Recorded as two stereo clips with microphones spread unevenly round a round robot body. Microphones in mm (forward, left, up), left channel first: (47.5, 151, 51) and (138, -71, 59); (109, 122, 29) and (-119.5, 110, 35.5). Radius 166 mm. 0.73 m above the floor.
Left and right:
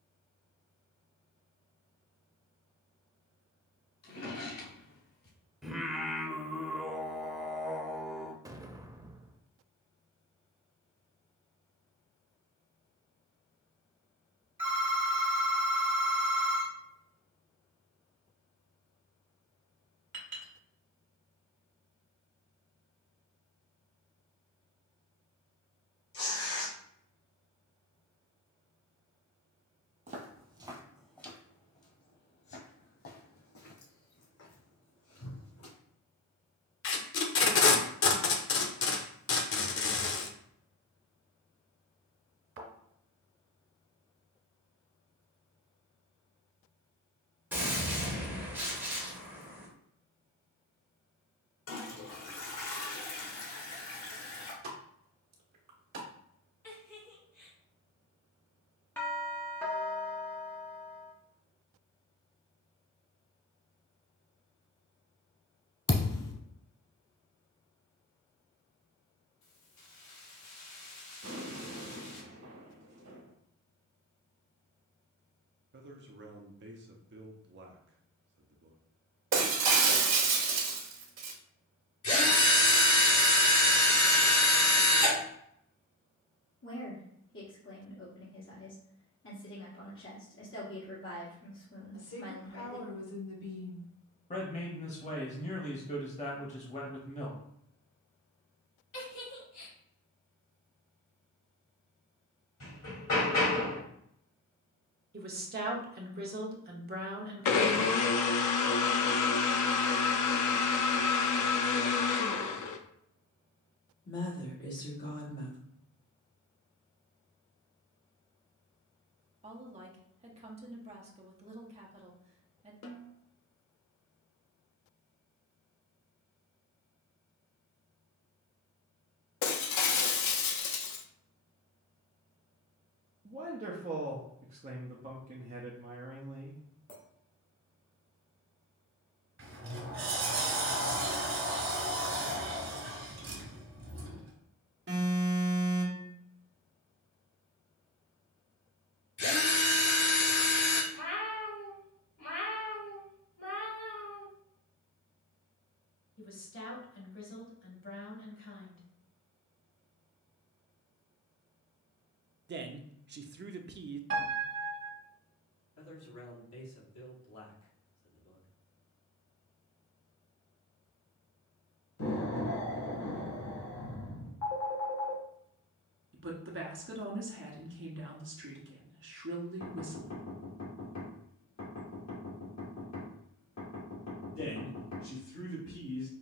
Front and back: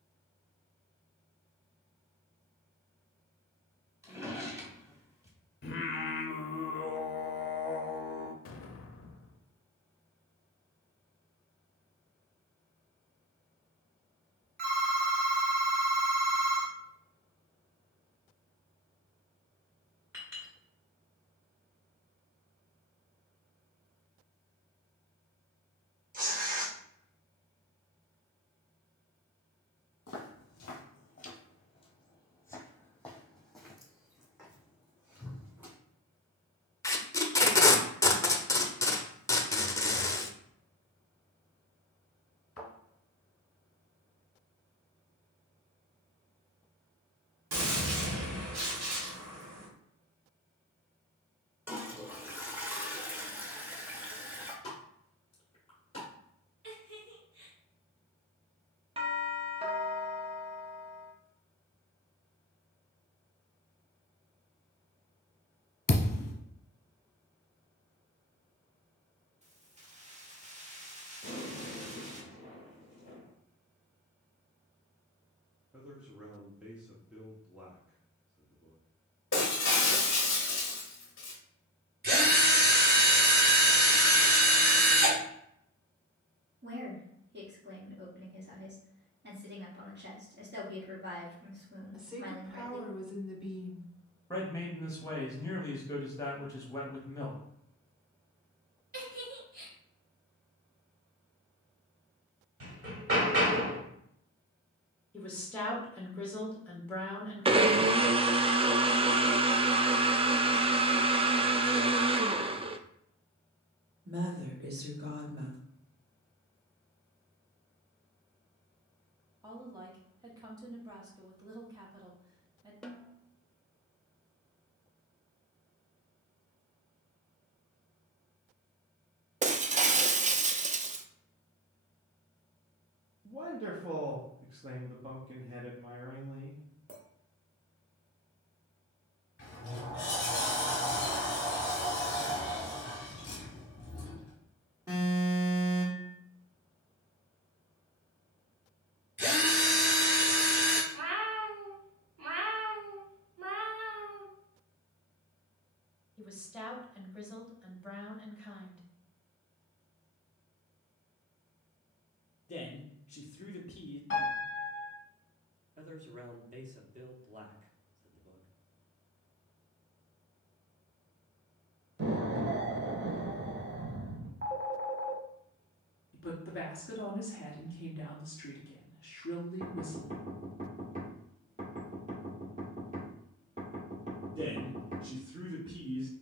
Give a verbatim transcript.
Feathers around base of bill black, said the book. Where? He exclaimed, opening his eyes and sitting up on the chest as though he had revived from swoon. A sacred power was in the beam. Bread made in this way is nearly as good as that which is wet with milk. He was stout and grizzled and brown and clean. Mother is her godmother. All alike had come to Nebraska with little capital. And wonderful! Exclaimed the pumpkin-head admiringly. He was stout and grizzled and brown and kind. Then she threw the pea. Feathers around base of bill black, said the book. He put the basket on his head and came down the street again, shrilly whistling. Then she threw the peas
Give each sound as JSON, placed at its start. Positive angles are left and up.
{"t": 4.0, "sound": "a drawer", "azimuth_deg": 105, "distance_m": 1.8}
{"t": 5.6, "sound": "singing", "azimuth_deg": 20, "distance_m": 0.6}
{"t": 8.4, "sound": "an explosion", "azimuth_deg": 10, "distance_m": 0.6}
{"t": 14.6, "sound": "a phone ringing", "azimuth_deg": -145, "distance_m": 0.9}
{"t": 20.1, "sound": "a clink", "azimuth_deg": -95, "distance_m": 1.3}
{"t": 26.1, "sound": "tearing paper", "azimuth_deg": 140, "distance_m": 1.5}
{"t": 30.1, "sound": "footsteps", "azimuth_deg": -30, "distance_m": 1.0}
{"t": 36.8, "sound": "tape being pulled", "azimuth_deg": 80, "distance_m": 0.7}
{"t": 42.6, "sound": "a thud", "azimuth_deg": -50, "distance_m": 1.4}
{"t": 47.5, "sound": "a gunshot", "azimuth_deg": -155, "distance_m": 1.2}
{"t": 51.7, "sound": "a toilet flushing", "azimuth_deg": 100, "distance_m": 1.3}
{"t": 54.6, "sound": "a pop", "azimuth_deg": -70, "distance_m": 1.1}
{"t": 56.6, "sound": "a giggle", "azimuth_deg": -170, "distance_m": 1.3}
{"t": 59.0, "sound": "a doorbell", "azimuth_deg": 175, "distance_m": 0.9}
{"t": 65.9, "sound": "a thud", "azimuth_deg": 45, "distance_m": 0.9}
{"t": 69.4, "sound": "keys jangling", "azimuth_deg": 120, "distance_m": 1.4}
{"t": 71.2, "sound": "an explosion", "azimuth_deg": -100, "distance_m": 1.4}
{"t": 75.7, "sound": "a man speaking", "azimuth_deg": -90, "distance_m": 0.6}
{"t": 79.3, "sound": "breaking glass", "azimuth_deg": -55, "distance_m": 0.9}
{"t": 82.0, "sound": "a drill", "azimuth_deg": 135, "distance_m": 2.0}
{"t": 86.6, "sound": "a woman speaking", "azimuth_deg": 145, "distance_m": 1.7}
{"t": 91.9, "sound": "a woman speaking", "azimuth_deg": 95, "distance_m": 2.0}
{"t": 94.3, "sound": "a man speaking", "azimuth_deg": 70, "distance_m": 1.1}
{"t": 98.9, "sound": "a giggle", "azimuth_deg": 135, "distance_m": 2.5}
{"t": 102.6, "sound": "hammering", "azimuth_deg": 160, "distance_m": 1.6}
{"t": 105.1, "sound": "a woman speaking", "azimuth_deg": -75, "distance_m": 1.0}
{"t": 107.5, "sound": "a blender", "azimuth_deg": 115, "distance_m": 0.5}
{"t": 114.0, "sound": "a woman speaking", "azimuth_deg": 150, "distance_m": 1.9}
{"t": 119.4, "sound": "a woman speaking", "azimuth_deg": -110, "distance_m": 0.8}
{"t": 122.8, "sound": "a snare drum", "azimuth_deg": 90, "distance_m": 0.6}
{"t": 129.4, "sound": "breaking glass", "azimuth_deg": 120, "distance_m": 0.5}
{"t": 133.2, "sound": "a man speaking", "azimuth_deg": -115, "distance_m": 0.5}
{"t": 136.9, "sound": "a clink", "azimuth_deg": 125, "distance_m": 1.6}
{"t": 139.4, "sound": "a sliding door", "azimuth_deg": -55, "distance_m": 1.3}
{"t": 144.9, "sound": "an alarm", "azimuth_deg": -100, "distance_m": 1.5}
{"t": 149.2, "sound": "a drill", "azimuth_deg": 100, "distance_m": 2.0}
{"t": 150.9, "sound": "a cat meowing", "azimuth_deg": 170, "distance_m": 0.9}
{"t": 156.2, "sound": "a woman speaking", "azimuth_deg": 100, "distance_m": 1.8}
{"t": 162.5, "sound": "a man speaking", "azimuth_deg": -40, "distance_m": 0.6}
{"t": 164.1, "sound": "a piano", "azimuth_deg": -40, "distance_m": 0.9}
{"t": 165.8, "sound": "a man speaking", "azimuth_deg": 125, "distance_m": 1.3}
{"t": 172.0, "sound": "an explosion", "azimuth_deg": 150, "distance_m": 0.8}
{"t": 174.4, "sound": "a phone ringing", "azimuth_deg": 135, "distance_m": 1.0}
{"t": 176.1, "sound": "a woman speaking", "azimuth_deg": -40, "distance_m": 1.3}
{"t": 179.6, "sound": "knocking", "azimuth_deg": 125, "distance_m": 2.0}
{"t": 184.3, "sound": "a man speaking", "azimuth_deg": 115, "distance_m": 1.8}